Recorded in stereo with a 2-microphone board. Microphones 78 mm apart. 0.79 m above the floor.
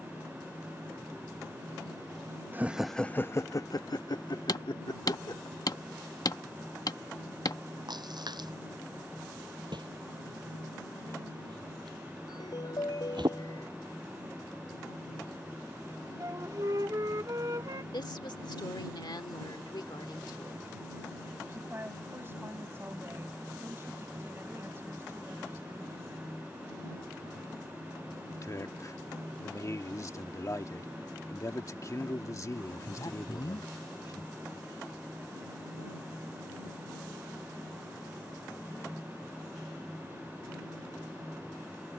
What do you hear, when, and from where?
2.5 s laughter: 25° right (ahead or behind); by 5.5 s 75° left (ahead or behind)
4.5 s hammering: 55° left (ahead or behind)
7.9 s a splash: 65° right (ahead or behind)
9.7 s a whoosh: 75° right (ahead or behind)
12.3 s a ringtone: 65° left (ahead or behind)
16.2 s a flute: 50° right (ahead or behind)
17.9 s a woman speaking: 70° left (ahead or behind)
21.5 s a woman speaking: 30° right (ahead or behind)
28.3 s a man speaking: 40° left (ahead or behind)
32.8 s a man speaking: 55° left (ahead or behind)